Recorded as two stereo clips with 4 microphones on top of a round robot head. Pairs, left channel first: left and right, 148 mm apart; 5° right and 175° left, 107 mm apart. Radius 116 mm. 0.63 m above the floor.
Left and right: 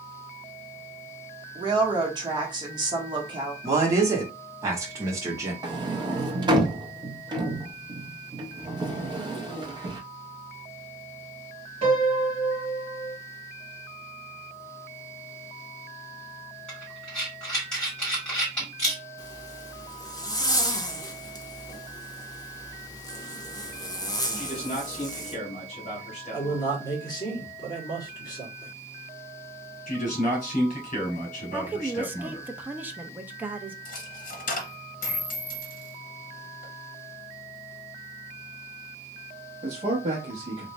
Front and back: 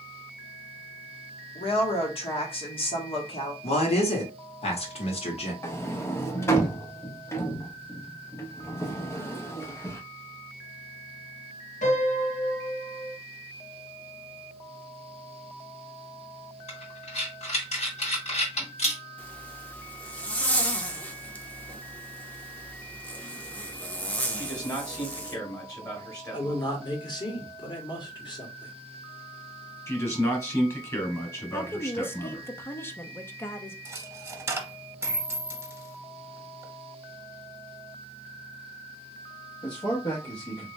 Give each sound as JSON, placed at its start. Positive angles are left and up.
{"t": 1.6, "sound": "a woman speaking", "azimuth_deg": -30, "distance_m": 1.3}
{"t": 3.6, "sound": "a man speaking", "azimuth_deg": -20, "distance_m": 1.3}
{"t": 5.6, "sound": "a sliding door", "azimuth_deg": -55, "distance_m": 0.7}
{"t": 11.8, "sound": "a piano", "azimuth_deg": -25, "distance_m": 1.6}
{"t": 16.7, "sound": "breathing", "azimuth_deg": 5, "distance_m": 1.8}
{"t": 19.2, "sound": "a zipper", "azimuth_deg": 60, "distance_m": 0.9}
{"t": 24.4, "sound": "a man speaking", "azimuth_deg": 50, "distance_m": 2.0}
{"t": 26.3, "sound": "a man speaking", "azimuth_deg": 30, "distance_m": 1.8}
{"t": 29.9, "sound": "a man speaking", "azimuth_deg": 55, "distance_m": 2.0}
{"t": 31.5, "sound": "a woman speaking", "azimuth_deg": -30, "distance_m": 0.6}
{"t": 33.9, "sound": "a dropped coin", "azimuth_deg": 110, "distance_m": 0.7}
{"t": 39.6, "sound": "a man speaking", "azimuth_deg": -50, "distance_m": 1.2}